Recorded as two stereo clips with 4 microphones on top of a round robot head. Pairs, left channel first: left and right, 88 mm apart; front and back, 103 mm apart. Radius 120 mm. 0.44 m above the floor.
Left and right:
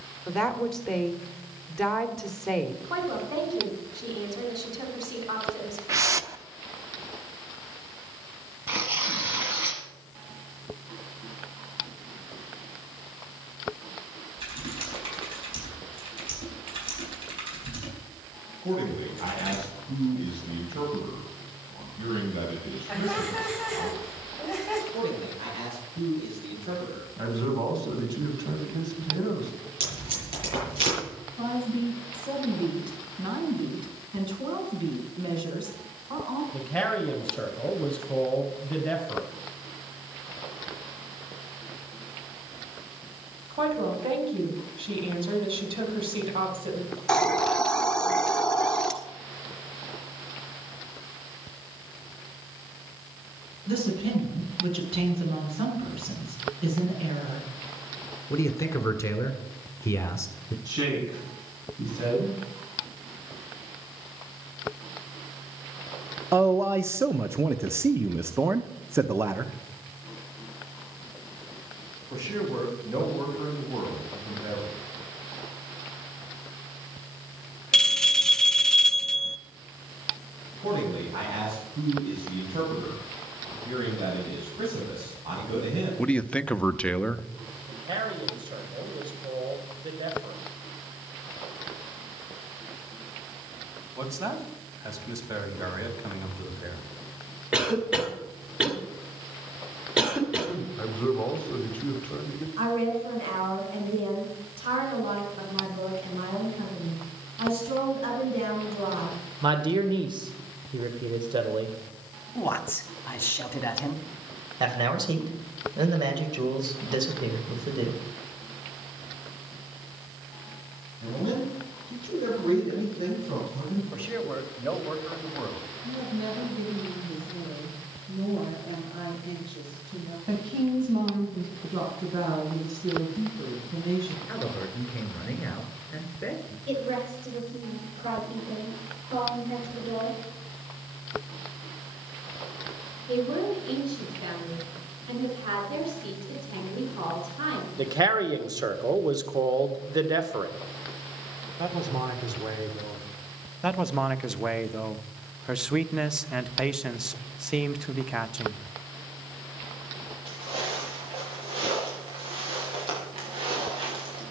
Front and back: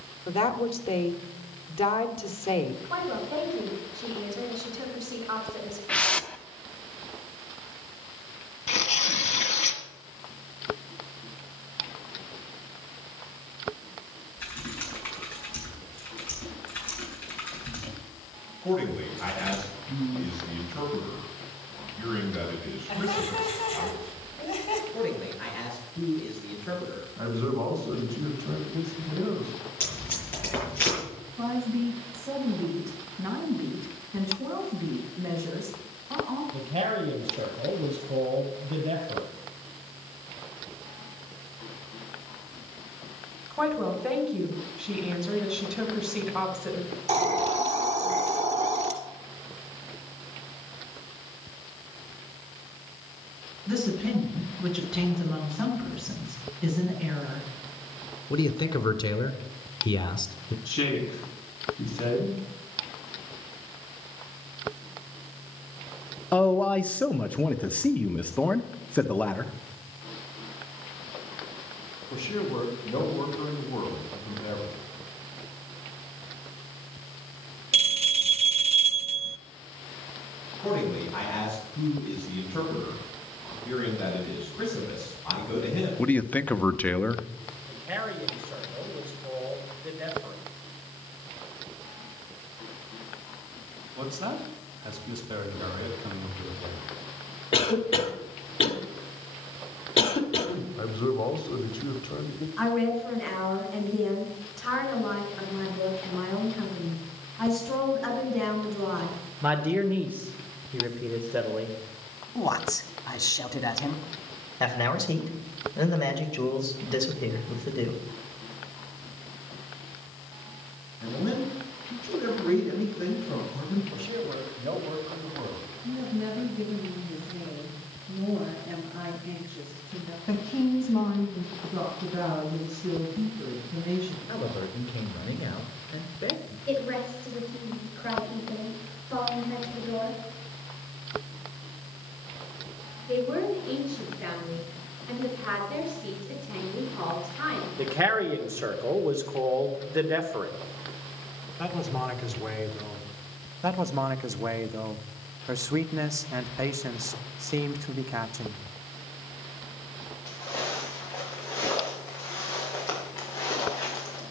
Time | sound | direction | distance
0.3 | a woman speaking | 5° left | 1.6 m
2.8 | a woman speaking | 130° right | 6 m
5.9 | a whoosh | 70° right | 0.9 m
8.7 | tearing paper | 20° right | 1.7 m
14.4 | typing on a keyboard | 75° right | 5 m
18.6 | a man speaking | 85° right | 9.5 m
22.9 | laughter | 5° right | 4.5 m
24.9 | a man speaking | 80° right | 9 m
27.2 | a man speaking | 130° right | 5 m
29.8 | tape being pulled | 70° right | 7 m
31.4 | a woman speaking | 120° right | 4.5 m
36.5 | a man speaking | 165° left | 3.5 m
43.5 | a woman speaking | 100° right | 4 m
46.9 | a hiss | 175° left | 1.7 m
53.7 | a woman speaking | 95° right | 6.5 m
58.3 | a man speaking | 35° left | 1.6 m
60.6 | a woman speaking | 45° right | 4.5 m
66.3 | a man speaking | 65° right | 0.8 m
72.1 | a man speaking | 40° right | 4.5 m
77.7 | a bell | 175° left | 0.7 m
80.6 | a man speaking | 75° right | 5 m
86.0 | a man speaking | 40° left | 0.7 m
87.7 | a man speaking | 110° right | 3 m
94.0 | a man speaking | 140° right | 3 m
97.5 | a cough | 10° right | 2 m
100.8 | a man speaking | 20° left | 1.7 m
102.6 | a woman speaking | 90° right | 6 m
109.4 | a man speaking | 110° right | 1.5 m
112.3 | a man speaking | 35° left | 1.7 m
114.6 | a man speaking | 50° right | 2.5 m
121.0 | a man speaking | 60° right | 9 m
123.9 | a man speaking | 160° right | 3.5 m
125.8 | a woman speaking | 110° right | 8.5 m
130.3 | a woman speaking | 55° right | 3 m
131.6 | a woman speaking | 120° right | 6 m
134.3 | a man speaking | 20° left | 2.5 m
136.7 | a woman speaking | 75° right | 9.5 m
143.1 | a woman speaking | 105° right | 8.5 m
147.8 | a man speaking | 125° right | 1.5 m
151.6 | a man speaking | 90° right | 2.0 m
153.6 | a man speaking | 165° right | 0.9 m
160.2 | footsteps | 70° right | 9.5 m